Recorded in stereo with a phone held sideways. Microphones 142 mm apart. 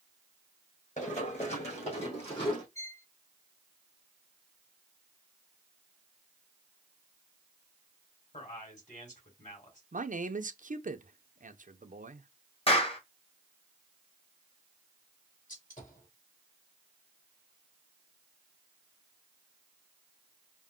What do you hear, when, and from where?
1.0 s running footsteps: 55° left (ahead or behind), 3.5 m; by 2.6 s 40° left (ahead or behind), 3.5 m
2.8 s a violin: 55° right (ahead or behind), 0.9 m
8.3 s a man speaking: 55° left (ahead or behind), 3.5 m
9.9 s a man speaking: 65° right (ahead or behind), 0.7 m
12.7 s a clap: 45° left (ahead or behind), 1.4 m
15.5 s a gunshot: 65° left (ahead or behind), 3 m